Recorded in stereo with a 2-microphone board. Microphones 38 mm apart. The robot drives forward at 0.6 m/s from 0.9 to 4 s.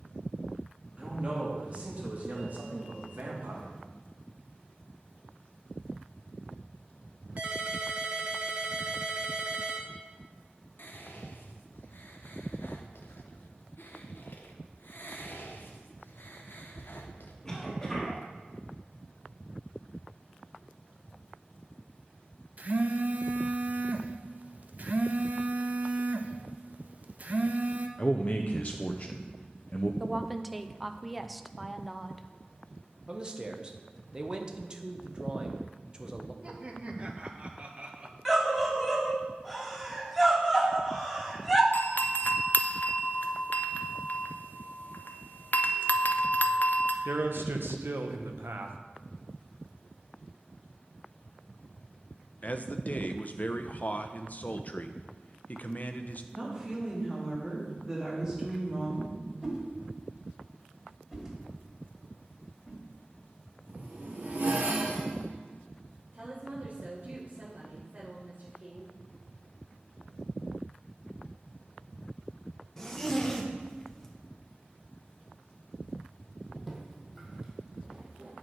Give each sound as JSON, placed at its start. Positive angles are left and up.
{"t": 1.0, "sound": "a man speaking", "side_deg": -30, "distance_m": 3.0}
{"t": 7.4, "sound": "a ringtone", "side_deg": -40, "distance_m": 1.2}
{"t": 10.8, "sound": "whispering", "side_deg": 65, "distance_m": 1.1}
{"t": 17.4, "sound": "a cough", "side_deg": 15, "distance_m": 1.9}
{"t": 22.6, "sound": "a phone buzzing", "side_deg": -45, "distance_m": 0.6}
{"t": 28.0, "sound": "a man speaking", "side_deg": 40, "distance_m": 0.5}
{"t": 30.0, "sound": "a woman speaking", "side_deg": 0, "distance_m": 0.5}
{"t": 33.1, "sound": "a man speaking", "side_deg": -20, "distance_m": 1.0}
{"t": 36.4, "sound": "laughter", "side_deg": -30, "distance_m": 1.2}
{"t": 38.2, "sound": "a scream", "side_deg": 0, "distance_m": 2.5}
{"t": 41.7, "sound": "a doorbell", "side_deg": 55, "distance_m": 0.6}
{"t": 47.0, "sound": "a man speaking", "side_deg": -70, "distance_m": 1.0}
{"t": 52.4, "sound": "a man speaking", "side_deg": 45, "distance_m": 0.6}
{"t": 56.3, "sound": "a woman speaking", "side_deg": -15, "distance_m": 3.0}
{"t": 59.4, "sound": "a whoosh", "side_deg": -15, "distance_m": 2.0}
{"t": 63.7, "sound": "a zipper", "side_deg": -65, "distance_m": 3.0}
{"t": 66.1, "sound": "a woman speaking", "side_deg": -70, "distance_m": 3.0}
{"t": 72.8, "sound": "a zipper", "side_deg": 15, "distance_m": 1.0}
{"t": 76.6, "sound": "footsteps", "side_deg": 0, "distance_m": 2.0}